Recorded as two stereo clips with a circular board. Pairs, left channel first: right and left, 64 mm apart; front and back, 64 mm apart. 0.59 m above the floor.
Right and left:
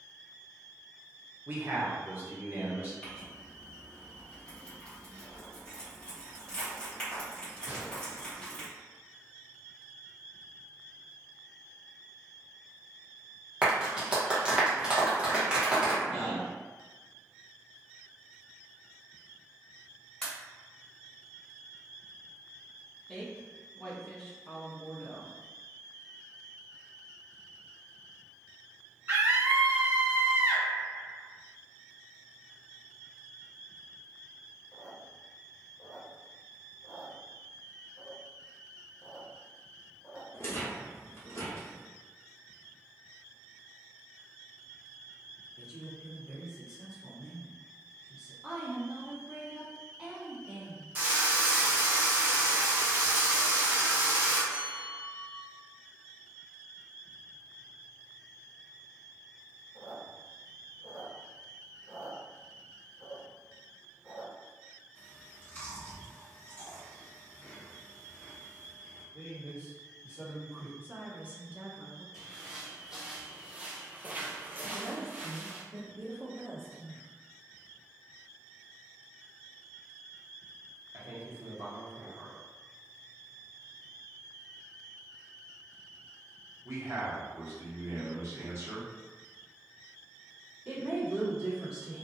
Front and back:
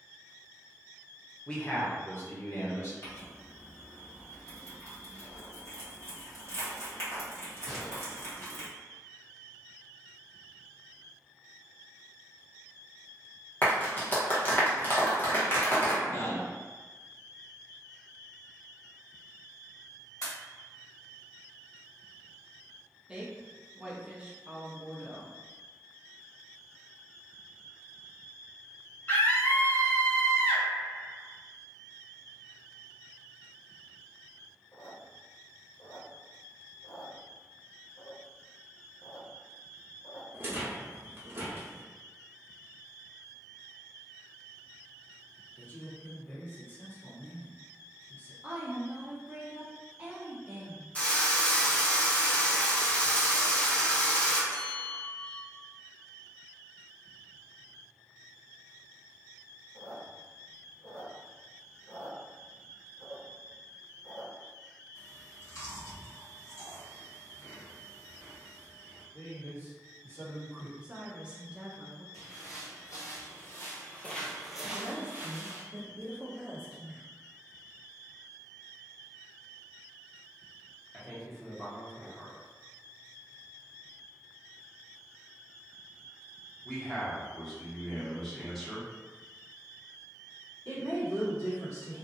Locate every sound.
1.5 s a man speaking: 65° left, 0.7 m; by 2.9 s 35° left, 1.4 m
3.0 s crumpling: 20° right, 1.2 m
7.7 s a gunshot: 60° left, 1.0 m
13.6 s a clap: 25° left, 0.9 m
16.0 s a man speaking: straight ahead, 1.8 m
20.2 s a pop: 15° right, 1.6 m
23.1 s a woman speaking: 140° right, 0.6 m
29.1 s a scream: 50° left, 1.9 m
34.7 s a squeak: 25° right, 0.8 m
40.3 s a rattle: 130° right, 0.7 m
45.6 s a man speaking: 15° left, 0.8 m
48.4 s a woman speaking: 145° left, 0.6 m
51.0 s a drill: 55° left, 0.8 m
54.5 s a bell: straight behind, 0.6 m
59.7 s a squeak: 55° left, 1.7 m
65.0 s chewing: 25° right, 1.3 m
69.1 s a man speaking: 25° left, 1.6 m
70.8 s a woman speaking: 125° left, 0.6 m
72.1 s footsteps: 10° left, 1.4 m; by 75.6 s 150° left, 0.9 m
74.6 s a woman speaking: 120° left, 1.0 m
80.9 s a man speaking: 80° left, 1.1 m
86.7 s a man speaking: 85° left, 1.1 m
90.7 s a woman speaking: 20° left, 1.7 m